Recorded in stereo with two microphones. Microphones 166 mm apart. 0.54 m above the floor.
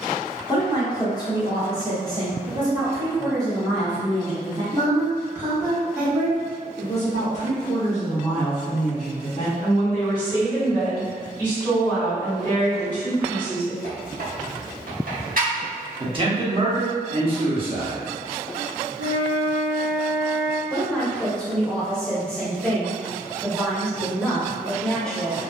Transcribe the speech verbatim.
One of my clerks from the office said the same. It was about three quarters of a mile from the edge of the vent. Mama, Papa, Edward? It was about three quarters of a mile from the edge of the vent. And when they were safe in bed, he stole out and buried the two pieces of it. Attempted murder and suicide. One of my clerks from the office said the same thing. The vines did not look natural.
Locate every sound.
0.5 s a woman speaking: 25° left (ahead or behind), 1.0 m
2.5 s a woman speaking: 25° right (ahead or behind), 1.3 m
4.7 s a woman speaking: 15° right (ahead or behind), 1.3 m
6.8 s a woman speaking: 50° left (ahead or behind), 0.8 m
9.6 s a woman speaking: 10° left (ahead or behind), 1.8 m
13.8 s a squeak: 65° right (ahead or behind), 0.7 m
16.0 s a man speaking: 35° right (ahead or behind), 0.8 m
19.0 s a flute: 65° right (ahead or behind), 0.5 m
20.7 s a woman speaking: 5° left (ahead or behind), 0.8 m